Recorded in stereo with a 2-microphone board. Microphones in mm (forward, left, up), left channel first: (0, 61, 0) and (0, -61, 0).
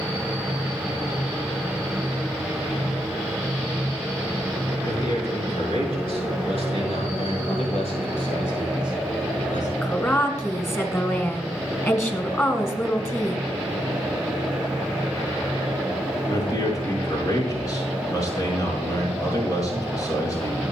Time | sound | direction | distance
4.8 | a man speaking | 35° left (ahead or behind) | 6 m
9.8 | a woman speaking | 20° left (ahead or behind) | 2 m
16.3 | a man speaking | 30° left (ahead or behind) | 5 m